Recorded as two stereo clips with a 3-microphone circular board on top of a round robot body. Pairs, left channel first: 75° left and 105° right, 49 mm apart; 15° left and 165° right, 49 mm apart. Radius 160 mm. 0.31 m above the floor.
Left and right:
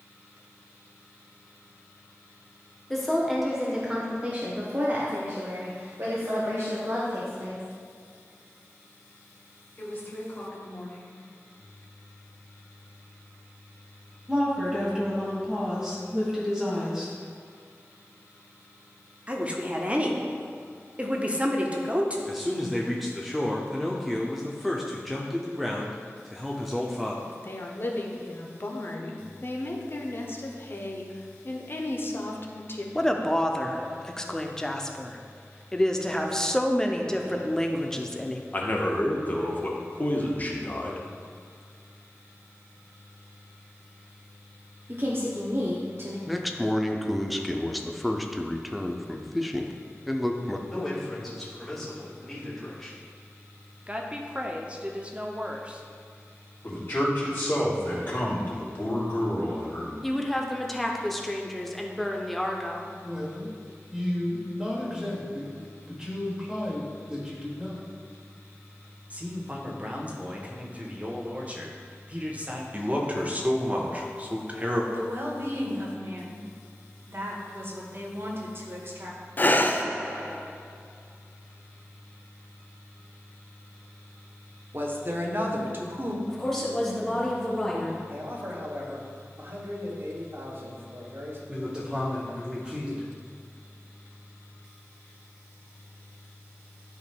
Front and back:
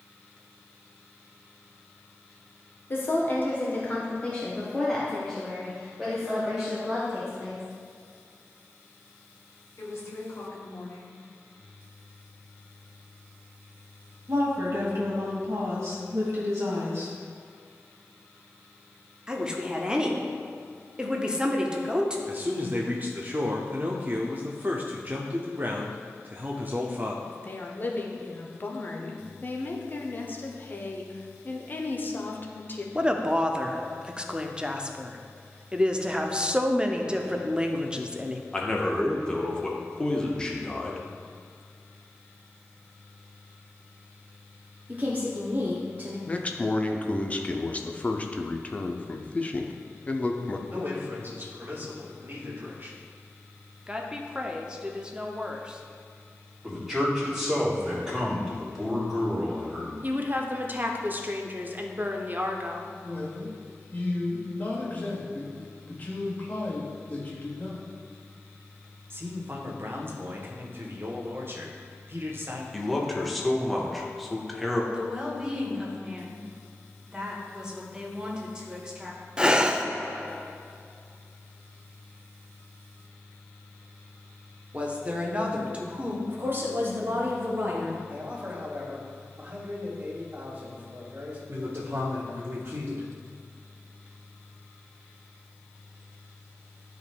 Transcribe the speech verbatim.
The soul enters into contemplation before that sanctuary, where the celebration of love takes place. It was three o'clock in the morning. Lockhart, after a long pause, lifted his eyes. I wish we had any. It would be somebody to go to. As soon as they reached the shore, Pinocchio was the first to jump to the ground to help his old father. They are living in a barn. They make their nest of hay in any soft material. What a bother, exclaimed Jasper. It is to have so many different languages in it. I never heard, though, of what poison she died. You came seeking me to... Next morning, Coonskin was the first to return from fishing and looked much... No inference is permissible in either direction. God be praised, it is no worse. For the church itself had come to the poor girl and her... You would have them attack the strangers and burn the Argo. Well, you not exactly, but you implied that you did not. Seeing Farmer Brown's boy coming through the old orchard, Peter decided... He loved her so much, so terribly. The well-being of man, that was what they wanted to extract. Was there another to whom? Of course it was the body of the writer. They offer, however, one hundred eighty thousand for a very... We looked upon them and we pleaded.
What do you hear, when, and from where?
2.9 s a woman speaking: 10° right, 1.5 m; by 7.6 s 95° right, 2.5 m
9.8 s a woman speaking: 30° left, 2.0 m
14.3 s a woman speaking: 170° left, 2.5 m
19.3 s a woman speaking: 115° right, 1.3 m
22.3 s a man speaking: 165° left, 1.0 m
27.2 s a woman speaking: 55° left, 1.2 m
33.0 s a woman speaking: 140° left, 0.9 m
38.5 s a man speaking: 80° left, 1.5 m
44.9 s a woman speaking: 115° right, 1.3 m
46.3 s a man speaking: 15° right, 0.9 m
50.7 s a man speaking: 160° left, 2.5 m
53.9 s a woman speaking: 120° right, 1.0 m
56.6 s a man speaking: 115° left, 3 m
60.0 s a woman speaking: 160° left, 1.1 m
63.0 s a man speaking: 35° right, 2.5 m
69.1 s a man speaking: 155° right, 1.5 m
72.7 s a man speaking: 75° right, 1.6 m
74.9 s a woman speaking: 95° right, 1.9 m
79.4 s breathing: 120° left, 0.6 m
84.7 s a woman speaking: 110° right, 1.5 m
86.3 s a woman speaking: 155° left, 2 m
88.1 s a man speaking: 110° right, 2.5 m
91.5 s a man speaking: 175° right, 1.7 m